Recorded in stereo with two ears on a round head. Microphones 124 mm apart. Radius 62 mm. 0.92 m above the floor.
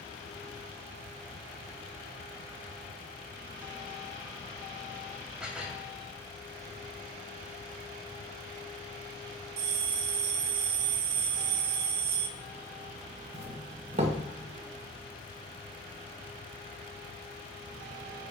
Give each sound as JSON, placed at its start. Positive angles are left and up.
{"t": 5.4, "sound": "dishes clattering", "side_deg": -5, "distance_m": 3.0}
{"t": 9.6, "sound": "a bell", "side_deg": -80, "distance_m": 0.8}
{"t": 13.3, "sound": "a doorbell", "side_deg": -50, "distance_m": 1.3}